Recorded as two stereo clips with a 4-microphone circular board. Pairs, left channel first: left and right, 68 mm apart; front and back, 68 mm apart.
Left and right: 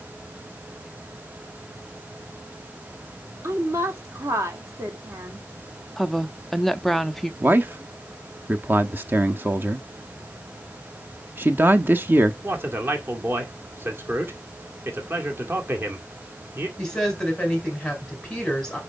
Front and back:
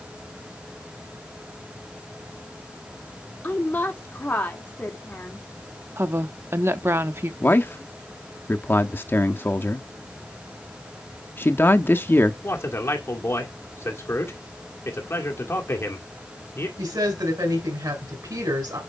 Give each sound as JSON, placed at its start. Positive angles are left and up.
{"t": 3.4, "sound": "a woman speaking", "azimuth_deg": -60, "distance_m": 2.0}
{"t": 6.0, "sound": "a woman speaking", "azimuth_deg": 175, "distance_m": 0.8}
{"t": 7.4, "sound": "a man speaking", "azimuth_deg": -45, "distance_m": 0.9}
{"t": 12.4, "sound": "a man speaking", "azimuth_deg": -45, "distance_m": 1.9}
{"t": 16.8, "sound": "a woman speaking", "azimuth_deg": 170, "distance_m": 4.0}